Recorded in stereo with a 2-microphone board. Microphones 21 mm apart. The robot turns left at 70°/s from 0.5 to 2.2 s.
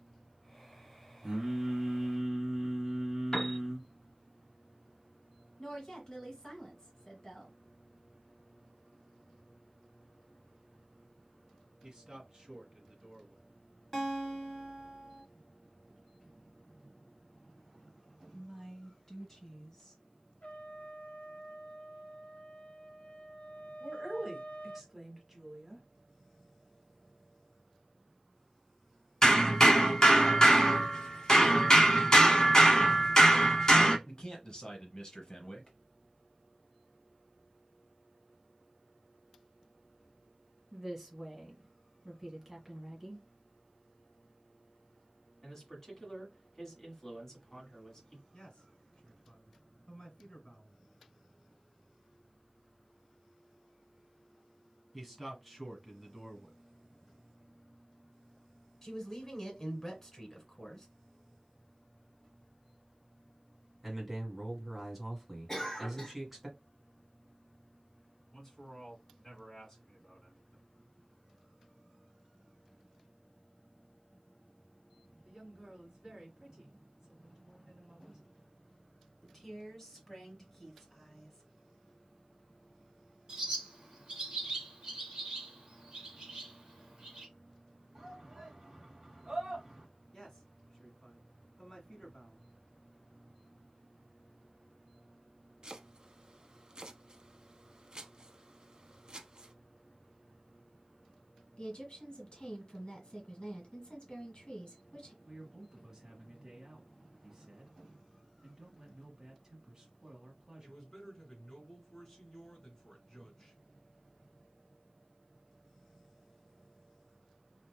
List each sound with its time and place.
1.2 s singing: 20° right (ahead or behind), 1.6 m; by 3.9 s 25° right (ahead or behind), 1.6 m
3.3 s a piano: 30° left (ahead or behind), 0.9 m
5.6 s a woman speaking: 30° left (ahead or behind), 1.5 m
11.8 s a man speaking: 40° right (ahead or behind), 1.6 m
13.9 s a guitar: 5° left (ahead or behind), 1.9 m
18.3 s a woman speaking: 20° left (ahead or behind), 1.3 m
20.4 s a trumpet: 85° left, 0.8 m
23.8 s a woman speaking: 15° right (ahead or behind), 1.3 m
29.2 s hammering: 30° left (ahead or behind), 1.0 m
34.1 s a man speaking: 40° left (ahead or behind), 1.2 m
40.7 s a woman speaking: centre (ahead or behind), 1.2 m
45.4 s a man speaking: 20° left (ahead or behind), 1.6 m
48.3 s a man speaking: 35° left (ahead or behind), 2.0 m
54.9 s a man speaking: 10° left (ahead or behind), 1.3 m
58.8 s a man speaking: 15° left (ahead or behind), 1.1 m
63.8 s a man speaking: 10° right (ahead or behind), 1.4 m
65.5 s a cough: 20° left (ahead or behind), 1.6 m
68.3 s a man speaking: 5° left (ahead or behind), 1.4 m
75.2 s a woman speaking: 30° right (ahead or behind), 1.6 m
79.2 s a woman speaking: 5° left (ahead or behind), 2 m
83.3 s a bird: 40° right (ahead or behind), 2 m
88.0 s a shout: 25° right (ahead or behind), 1.5 m
90.1 s a man speaking: 20° left (ahead or behind), 1.4 m
95.6 s chopping: 35° right (ahead or behind), 0.5 m
101.6 s a woman speaking: 45° left (ahead or behind), 2.0 m
105.2 s a man speaking: 20° right (ahead or behind), 1.0 m
110.6 s a man speaking: 15° left (ahead or behind), 2.5 m